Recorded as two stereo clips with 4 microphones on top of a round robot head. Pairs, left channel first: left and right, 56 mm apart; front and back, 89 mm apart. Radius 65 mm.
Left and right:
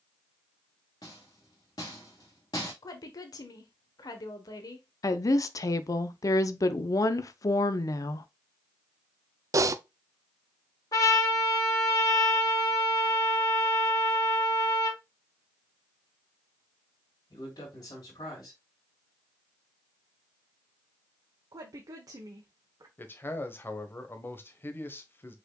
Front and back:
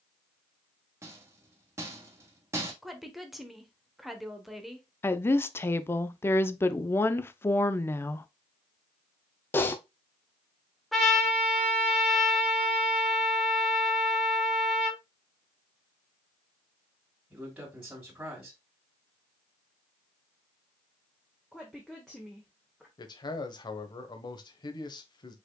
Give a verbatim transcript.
"What be good to me?" cried the old lady. "At this table there is but one form now." He looked up in some surprise. "What be good to me?" It has, however, a most hideous phys-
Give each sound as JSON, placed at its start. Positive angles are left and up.
{"t": 1.0, "sound": "a rattle", "azimuth_deg": 130, "distance_m": 1.2}
{"t": 2.8, "sound": "a woman speaking", "azimuth_deg": 95, "distance_m": 1.1}
{"t": 5.0, "sound": "a woman speaking", "azimuth_deg": 65, "distance_m": 0.6}
{"t": 9.5, "sound": "typing on a keyboard", "azimuth_deg": -65, "distance_m": 0.5}
{"t": 10.9, "sound": "a trumpet", "azimuth_deg": 90, "distance_m": 1.7}
{"t": 17.3, "sound": "a man speaking", "azimuth_deg": 105, "distance_m": 3.0}
{"t": 21.5, "sound": "a woman speaking", "azimuth_deg": -85, "distance_m": 1.0}
{"t": 23.0, "sound": "a man speaking", "azimuth_deg": 40, "distance_m": 1.3}